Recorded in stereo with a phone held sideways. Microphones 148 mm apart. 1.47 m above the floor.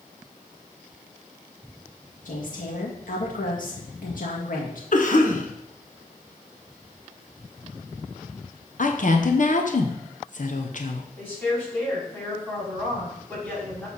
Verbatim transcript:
James Taylor, Albert Gross, and John Greenwich. I can't imagine, said Ocho. A spare stair, fair farther on, but yet with nothing.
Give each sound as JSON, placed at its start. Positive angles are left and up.
{"t": 2.2, "sound": "a woman speaking", "side_deg": 65, "distance_m": 1.8}
{"t": 4.9, "sound": "a cough", "side_deg": 60, "distance_m": 1.2}
{"t": 8.8, "sound": "a woman speaking", "side_deg": 60, "distance_m": 0.8}
{"t": 11.2, "sound": "a woman speaking", "side_deg": 10, "distance_m": 3.0}